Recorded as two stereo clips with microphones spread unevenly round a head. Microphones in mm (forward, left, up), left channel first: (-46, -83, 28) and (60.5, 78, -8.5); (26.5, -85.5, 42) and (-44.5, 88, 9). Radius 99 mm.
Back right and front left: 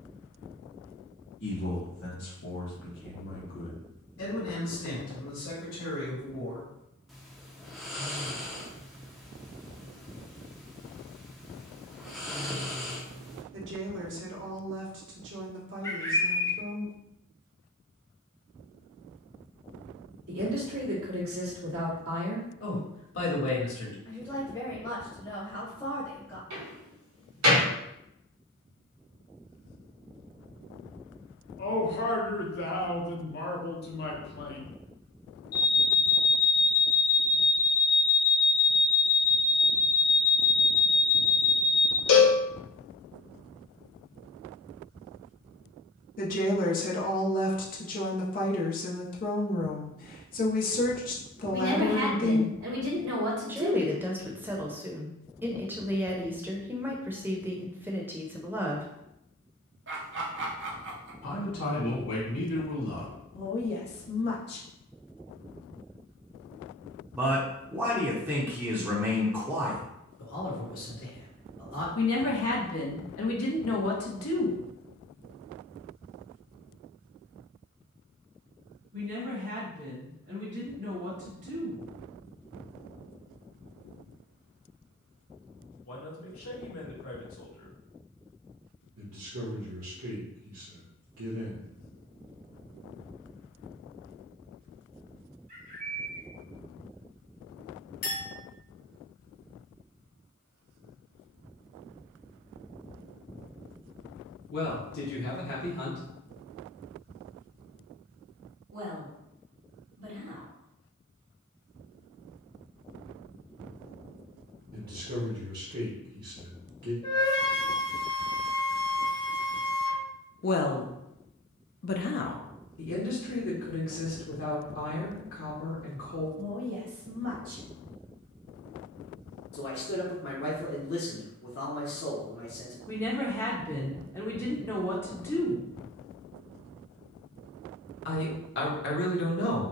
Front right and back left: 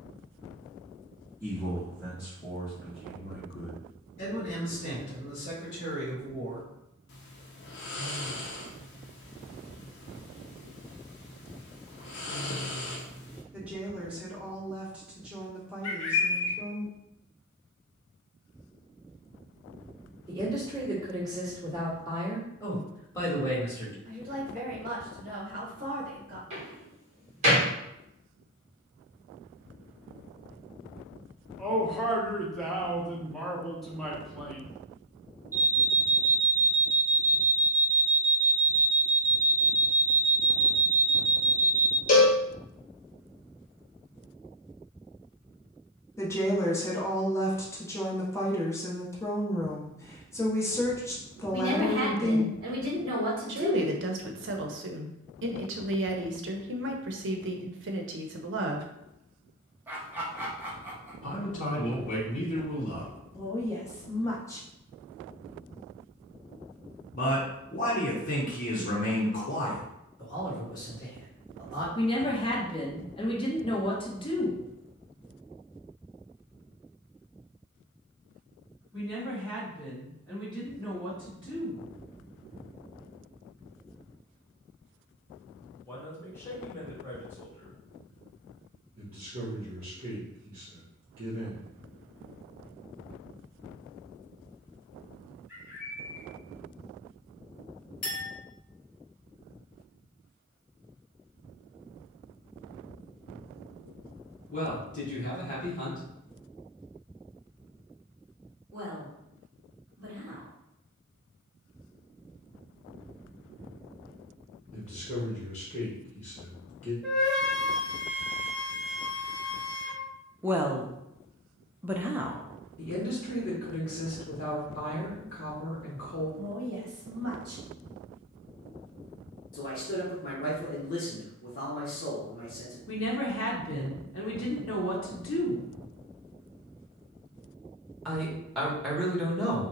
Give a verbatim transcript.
Evil thenceforth became my good. Edwin M. Stanton, the Secretary of War. The jailers had all left to join the fighters in Rome. The industry that could exist without iron? Oh, by the way, Mister D. I'd like very much to know how far they've gotten. Oh, harder thou than marble to my plane. The jailers had all left to join the fighters in the throne room, so we searched the we land. We never had been, and we didn't know what to do. Surely the dust would settle soon. In Italy at Easter, he might perceive the infinities of love. Time time won't wait, neither will love. Oh yes, much. But why do you think he has remained quiet? But Oliver was sent to him. A lot we never had been, and we didn't know what to do. We never had been, and we didn't know what to do. Why not make shaggy men the private soldier? It discovered your escape, he said. Give in. Well, did you have a happy hunt? Well, but how? It discovered your escape, he said. Get... Well, but how? The industry that could exist without iron, copper, and coal. Oh yes, much. So I stood up with my rifle and listened with all my soul when I said, we never had been, and we didn't know what to do. I, I, I really don't know.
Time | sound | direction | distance
1.4 | a man speaking | 160° right | 2 m
4.2 | a man speaking | 110° right | 1.7 m
7.1 | snoring | 35° right | 0.7 m
13.5 | a woman speaking | 25° left | 1.3 m
15.8 | a bird | 50° right | 1.0 m
20.3 | a woman speaking | 40° left | 2 m
22.6 | a man speaking | 145° right | 1.8 m
24.1 | a woman speaking | straight behind | 1.2 m
26.5 | a door slam | 55° left | 1.7 m
31.6 | a man speaking | 150° right | 1.0 m
35.5 | an alarm | 170° right | 0.5 m
42.1 | a cowbell | 115° right | 0.9 m
46.2 | a woman speaking | 130° right | 0.9 m
51.5 | a woman speaking | 70° left | 1.5 m
53.5 | a woman speaking | 140° left | 0.8 m
59.9 | laughter | 25° left | 1.1 m
61.2 | a man speaking | 105° right | 1.7 m
63.3 | a woman speaking | 135° right | 1.1 m
67.2 | a man speaking | 25° right | 0.8 m
70.2 | a man speaking | 140° right | 2.0 m
72.0 | a woman speaking | 130° right | 1.1 m
78.9 | a woman speaking | 20° left | 1.9 m
85.8 | a man speaking | 145° right | 1.7 m
89.0 | a man speaking | 70° left | 1.3 m
95.5 | a bird | 25° left | 1.9 m
98.0 | a clink | 105° right | 2.0 m
104.5 | a man speaking | 105° right | 1.1 m
108.7 | a woman speaking | 35° left | 1.7 m
114.7 | a man speaking | 10° left | 1.3 m
117.0 | a flute | 135° right | 0.7 m
120.4 | a woman speaking | 165° right | 0.6 m
122.8 | a woman speaking | 105° right | 1.2 m
126.4 | a woman speaking | 95° left | 1.1 m
129.5 | a man speaking | 105° right | 1.1 m
132.9 | a woman speaking | 50° right | 0.8 m
138.1 | a man speaking | 155° right | 1.3 m